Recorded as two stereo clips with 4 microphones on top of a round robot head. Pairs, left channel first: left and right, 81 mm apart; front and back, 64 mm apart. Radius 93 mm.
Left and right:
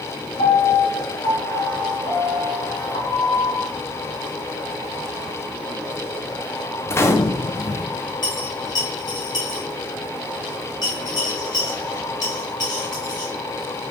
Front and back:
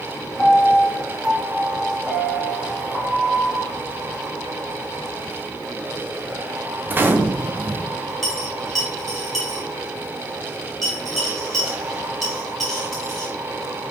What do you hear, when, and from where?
0.4 s a piano: 80° left, 1.4 m
6.8 s a gunshot: 130° left, 0.7 m
8.2 s a dropped coin: 80° left, 0.9 m